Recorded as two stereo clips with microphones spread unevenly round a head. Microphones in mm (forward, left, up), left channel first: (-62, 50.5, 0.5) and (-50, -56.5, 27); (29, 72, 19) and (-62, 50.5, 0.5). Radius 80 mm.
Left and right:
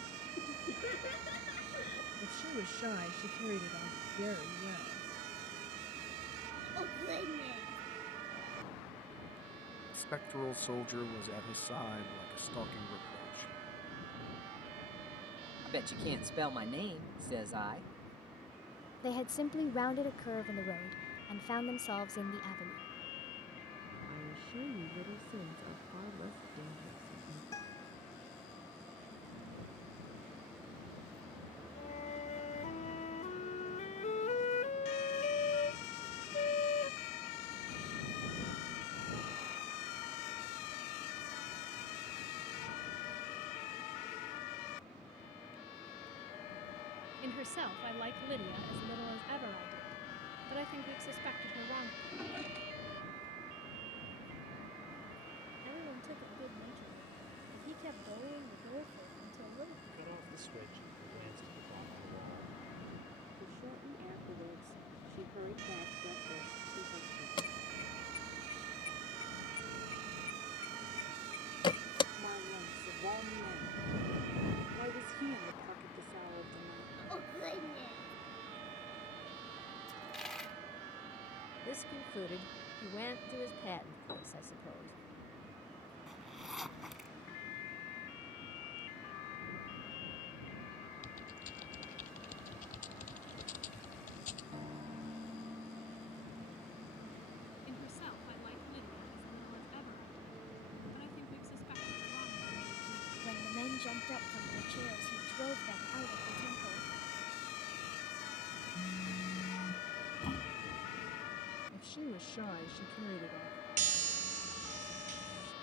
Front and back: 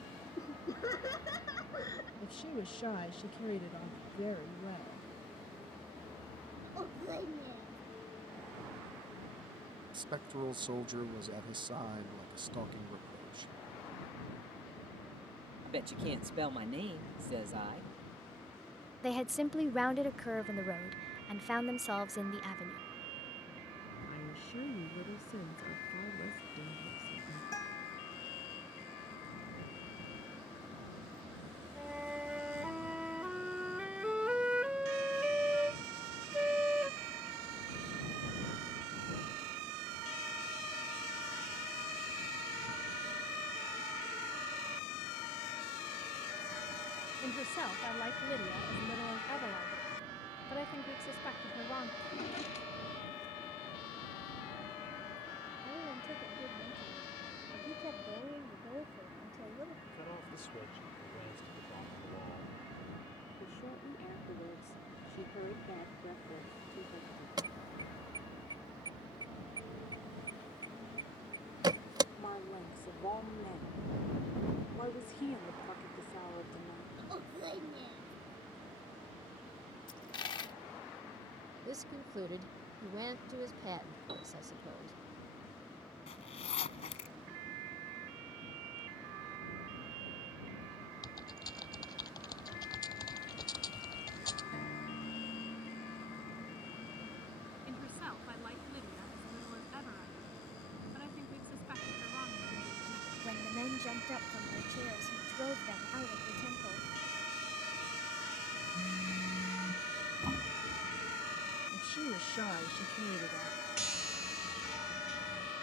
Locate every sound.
0.4 s laughter: 65° left
2.2 s a woman speaking: 50° right
6.6 s a woman speaking: 105° right
9.9 s a man speaking: 165° left
15.7 s a man speaking: 135° right
19.0 s a woman speaking: 115° left
24.1 s a woman speaking: 20° right
27.5 s a guitar: 25° left
31.8 s a flute: 110° left
47.2 s a woman speaking: 65° right
52.0 s a drawer: 5° right
55.6 s a woman speaking: 100° right
59.9 s a man speaking: 45° right
63.4 s a woman speaking: 35° right
67.4 s an alarm: 145° left
72.2 s a woman speaking: 50° right
77.0 s a woman speaking: 170° left
79.9 s a dropped coin: 5° right
81.7 s a woman speaking: 155° left
84.1 s a piano: 160° left
86.1 s a zipper: straight ahead
91.0 s typing on a keyboard: 55° left
94.5 s a guitar: 20° right
97.7 s a woman speaking: 120° left
103.2 s a woman speaking: 140° left
108.7 s a phone buzzing: 75° left
110.2 s a thud: 135° left
111.7 s a woman speaking: 45° left
113.8 s a chime: 85° right